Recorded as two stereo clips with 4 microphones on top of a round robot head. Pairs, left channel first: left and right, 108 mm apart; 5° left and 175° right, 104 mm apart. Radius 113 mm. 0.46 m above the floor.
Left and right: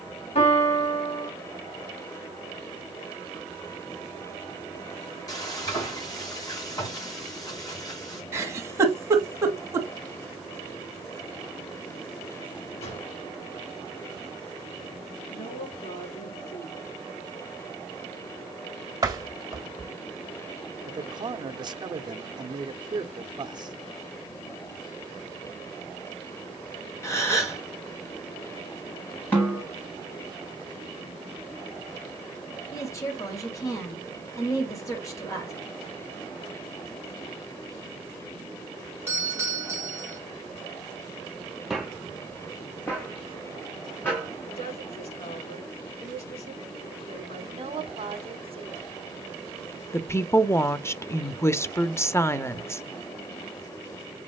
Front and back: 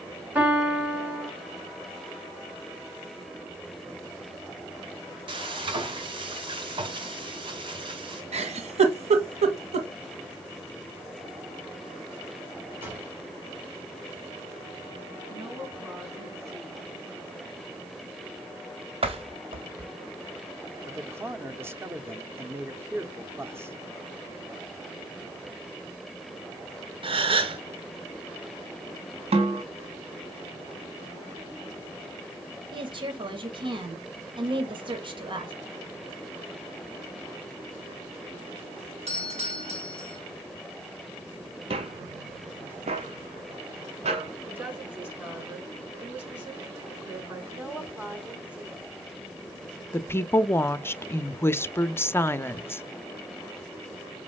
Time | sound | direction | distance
0.3 | a piano | 110° left | 4 m
5.3 | frying | 150° left | 3.5 m
8.3 | a giggle | 160° right | 1.8 m
12.8 | a gunshot | 120° left | 5 m
15.3 | a woman speaking | 125° left | 5.5 m
19.0 | a door slam | 150° right | 2.5 m
20.9 | a man speaking | 115° right | 1.2 m
27.0 | a gasp | 155° left | 1.8 m
29.3 | a snare drum | 165° left | 4 m
32.7 | a woman speaking | 155° left | 2.5 m
39.1 | a doorbell | 160° right | 3.5 m
41.7 | footsteps | straight behind | 0.6 m
44.4 | a woman speaking | 115° left | 6 m
47.5 | a woman speaking | 95° right | 1.9 m
49.9 | a woman speaking | 50° left | 0.8 m